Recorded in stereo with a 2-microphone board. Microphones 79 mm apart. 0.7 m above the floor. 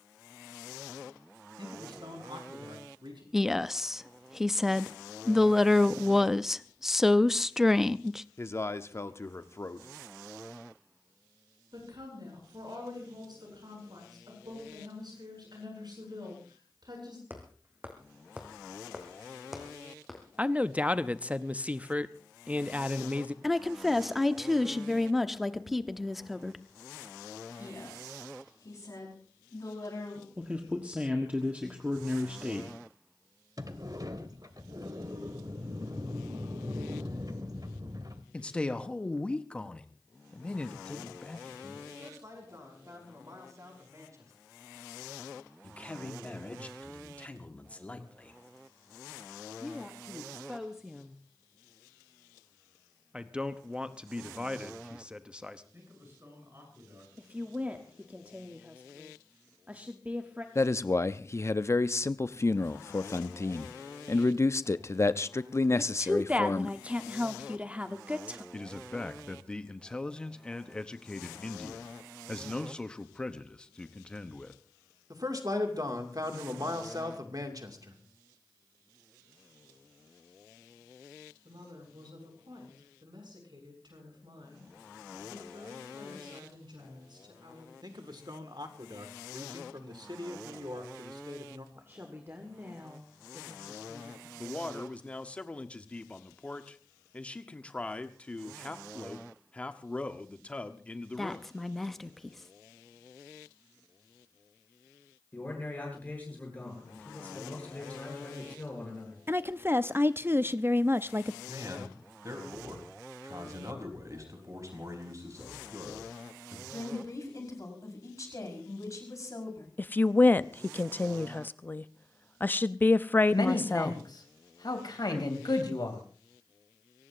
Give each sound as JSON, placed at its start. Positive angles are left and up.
{"t": 1.6, "sound": "a man speaking", "side_deg": -75, "distance_m": 4.5}
{"t": 3.3, "sound": "a woman speaking", "side_deg": -5, "distance_m": 0.5}
{"t": 8.4, "sound": "a man speaking", "side_deg": 35, "distance_m": 1.1}
{"t": 11.7, "sound": "a woman speaking", "side_deg": -65, "distance_m": 9.0}
{"t": 17.3, "sound": "footsteps", "side_deg": -30, "distance_m": 2.5}
{"t": 20.4, "sound": "a man speaking", "side_deg": -15, "distance_m": 0.7}
{"t": 23.4, "sound": "a woman speaking", "side_deg": 0, "distance_m": 1.0}
{"t": 27.6, "sound": "a woman speaking", "side_deg": 45, "distance_m": 5.5}
{"t": 30.4, "sound": "a man speaking", "side_deg": -15, "distance_m": 1.5}
{"t": 33.6, "sound": "a sliding door", "side_deg": -55, "distance_m": 1.1}
{"t": 38.3, "sound": "a man speaking", "side_deg": 15, "distance_m": 1.1}
{"t": 41.9, "sound": "a man speaking", "side_deg": -45, "distance_m": 6.0}
{"t": 45.6, "sound": "a man speaking", "side_deg": 20, "distance_m": 1.7}
{"t": 49.6, "sound": "a woman speaking", "side_deg": -5, "distance_m": 1.1}
{"t": 53.1, "sound": "a man speaking", "side_deg": -10, "distance_m": 1.0}
{"t": 55.7, "sound": "a man speaking", "side_deg": -35, "distance_m": 10.0}
{"t": 57.2, "sound": "a woman speaking", "side_deg": -20, "distance_m": 1.1}
{"t": 60.5, "sound": "a man speaking", "side_deg": 40, "distance_m": 0.7}
{"t": 65.8, "sound": "a woman speaking", "side_deg": -15, "distance_m": 1.2}
{"t": 68.5, "sound": "a man speaking", "side_deg": 15, "distance_m": 1.0}
{"t": 75.1, "sound": "a man speaking", "side_deg": -50, "distance_m": 2.5}
{"t": 81.5, "sound": "a woman speaking", "side_deg": -75, "distance_m": 7.5}
{"t": 87.8, "sound": "a man speaking", "side_deg": -65, "distance_m": 2.0}
{"t": 91.8, "sound": "a woman speaking", "side_deg": -35, "distance_m": 2.0}
{"t": 94.4, "sound": "a man speaking", "side_deg": 15, "distance_m": 1.2}
{"t": 101.2, "sound": "a woman speaking", "side_deg": 5, "distance_m": 0.9}
{"t": 105.3, "sound": "a man speaking", "side_deg": 20, "distance_m": 9.0}
{"t": 109.3, "sound": "a woman speaking", "side_deg": -30, "distance_m": 0.6}
{"t": 111.5, "sound": "a man speaking", "side_deg": -45, "distance_m": 4.5}
{"t": 116.7, "sound": "a woman speaking", "side_deg": 45, "distance_m": 5.0}
{"t": 119.8, "sound": "a woman speaking", "side_deg": 25, "distance_m": 0.5}
{"t": 123.3, "sound": "a man speaking", "side_deg": 60, "distance_m": 3.5}